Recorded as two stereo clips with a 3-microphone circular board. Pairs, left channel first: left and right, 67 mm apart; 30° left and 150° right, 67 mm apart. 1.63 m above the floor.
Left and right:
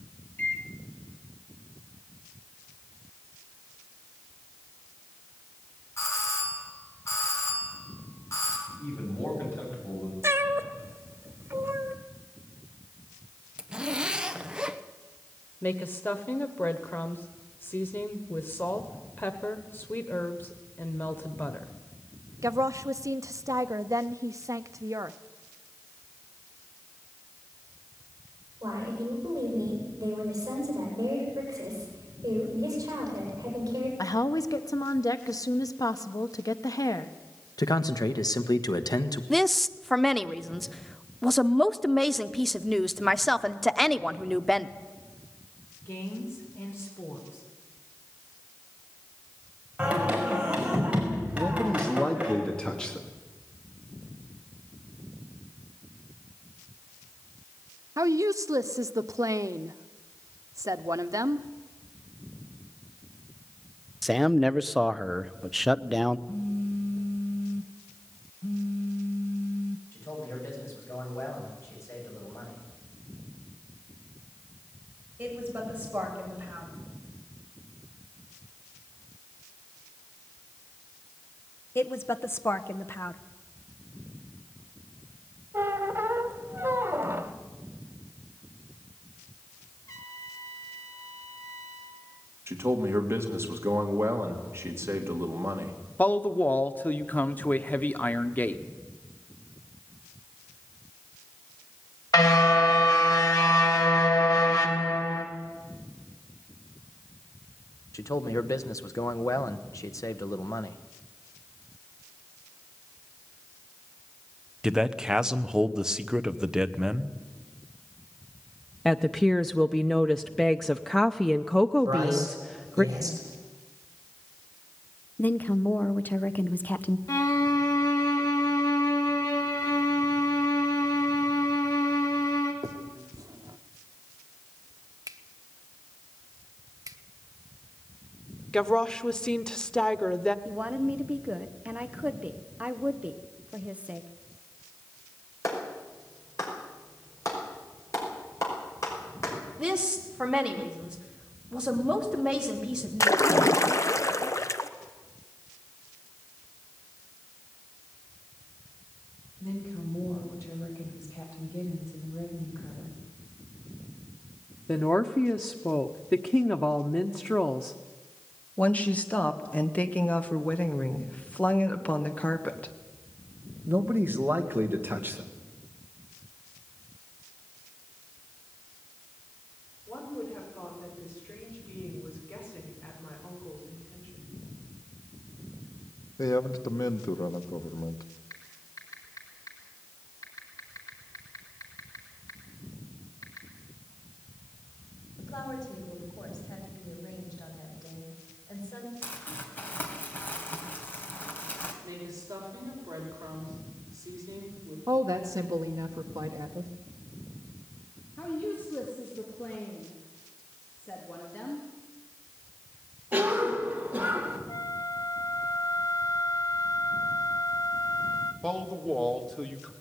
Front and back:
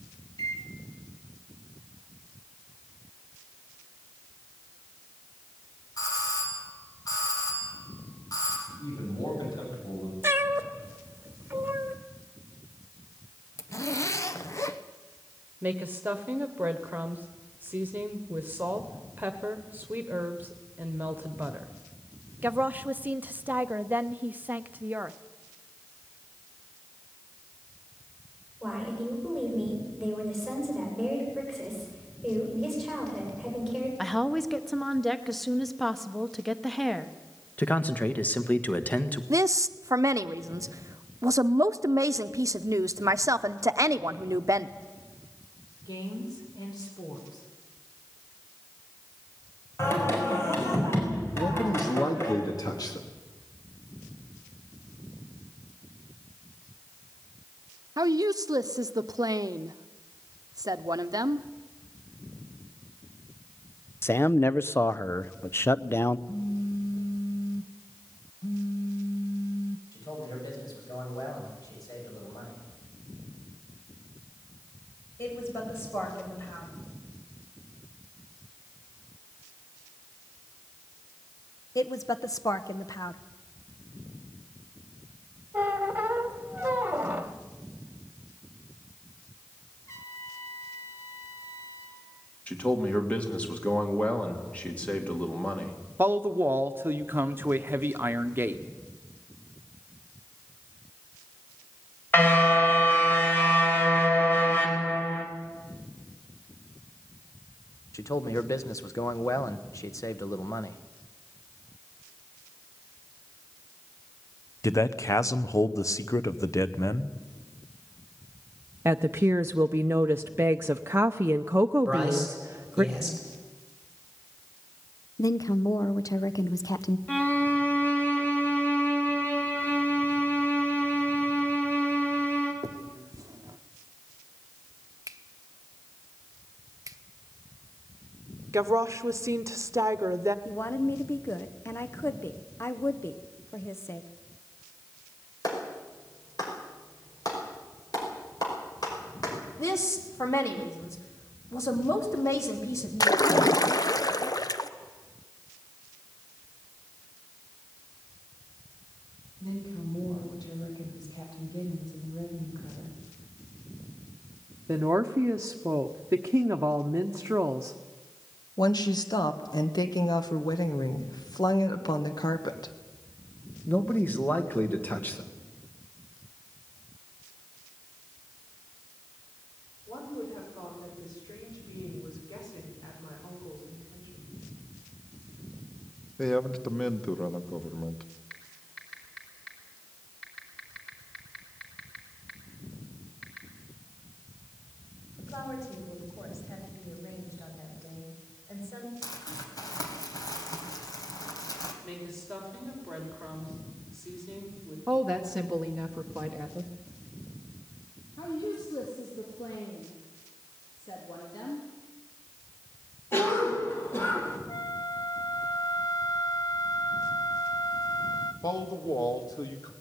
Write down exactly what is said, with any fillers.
Even more contemptible than... Make a stuffing of breadcrumbs, seasoning with salt, pepper, sweet herbs, and melted butter. Gavroche was seen to stagger, then he sank to the earth. Why, if you will believe me, they were the sons of that very Phrixus, who, in his childhood, had been carried... I always get them on deck as soon as possible to get the hair. To concentrate is simply to attend to... This, for many reasons, was a most amazing piece of news to myself and to anyone who knew Ben. Games and sports. Nobody's likely to touch them. How useless is the plane, said one of them. Sam never saw her, but shut down. She told me her business was going well and she'd saved a little money. It was but the spark in the pound. It was but the spark in the powder. She told me her business was going well and she'd saved a little money. Follow the wall till you come to a heavy iron gate. She told me her business was going well and she'd saved a little money. Did that chasm hold the secret of the dead men? At the piers will be noticed bags of coffee and cocoa Bryce, beans. Yes. Then come more, which I reckoned was Captain. Gavroche was seen to stagger, then... He wanted me to be good, and I could be. I would be, for his sake. This, for many reasons, was a most amazing piece of news. Then come more, which I reckon was Captain Giddens in the revenue cutter. Then Orpheus spoke, the king of all minstrels. Once she stopped, and taking off her wedding ring, flung it upon the carpet. Nobody's likely to touch them. One would have thought that this strange being was guessing at my uncle's intentions. They haven't the men to run a government. The flower table, of course, had to be arranged on that day, and some... Make a stuffing of breadcrumbs, seasoning with... Oh, that's simple enough, replied Athos. How useless is the plane, said one of them. Follow the wall till you...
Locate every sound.
0.4 s a microwave: 35° left, 2.5 m
6.0 s a doorbell: 45° left, 7 m
8.7 s a man speaking: 30° left, 9.5 m
10.2 s a cat meowing: 110° right, 1.6 m
13.6 s a zipper: 15° right, 1.0 m
15.6 s a woman speaking: 150° left, 1.2 m
22.4 s a woman speaking: 90° right, 0.8 m
28.6 s a woman speaking: 60° right, 8 m
34.0 s a woman speaking: 115° left, 1.0 m
37.6 s a man speaking: 95° left, 1.3 m
39.3 s a woman speaking: 175° left, 0.8 m
45.8 s a woman speaking: 40° left, 5 m
49.8 s singing: 20° right, 5 m
51.4 s a man speaking: 15° left, 2 m
58.0 s a woman speaking: 125° right, 0.8 m
64.0 s a man speaking: straight ahead, 0.5 m
66.3 s a phone buzzing: 40° left, 1.3 m
69.9 s a man speaking: 45° left, 9.5 m
75.2 s a woman speaking: 25° right, 7.5 m
81.8 s a woman speaking: 45° left, 1.0 m
85.5 s a squeak: 100° right, 1.7 m
89.9 s a trumpet: 65° left, 5 m
92.5 s a man speaking: 40° right, 3 m
96.0 s a man speaking: 155° left, 0.9 m
102.1 s a car horn: 85° left, 3 m
107.9 s a man speaking: 60° left, 1.2 m
114.6 s a man speaking: 10° right, 0.9 m
118.8 s a woman speaking: 170° left, 0.5 m
121.8 s a man speaking: 65° right, 6 m
125.2 s a woman speaking: 35° left, 0.8 m
127.1 s a violin: 95° left, 3.5 m
132.6 s a finger snap: 115° right, 0.8 m
138.5 s a woman speaking: 170° left, 0.9 m
140.4 s a woman speaking: 20° right, 1.1 m
145.4 s a clap: 50° left, 5.5 m
149.6 s a woman speaking: 15° right, 3.5 m
153.0 s a splash: 55° left, 0.8 m
159.4 s a woman speaking: 50° left, 8 m
164.7 s a woman speaking: 155° left, 0.8 m
168.6 s a woman speaking: 20° left, 1.5 m
173.7 s a man speaking: 30° right, 2 m
179.9 s a woman speaking: 35° left, 6.5 m
186.2 s a man speaking: 110° left, 1.3 m
188.3 s typing on a keyboard: 105° left, 4.5 m
195.2 s a woman speaking: 75° left, 6.5 m
199.0 s crumpling: 30° left, 3 m
201.8 s a woman speaking: 55° right, 5.5 m
204.9 s a woman speaking: 70° right, 1.4 m
208.2 s a woman speaking: 30° left, 3 m
213.1 s a cough: 25° right, 4 m
214.5 s a flute: 55° left, 0.7 m
218.4 s a man speaking: 5° left, 2.5 m